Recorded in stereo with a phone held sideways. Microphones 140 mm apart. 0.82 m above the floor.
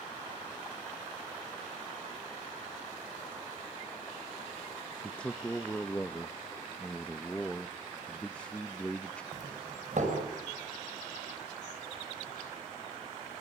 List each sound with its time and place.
5.0 s a man speaking: 10° left (ahead or behind), 0.5 m
9.3 s a doorbell: 65° right (ahead or behind), 6 m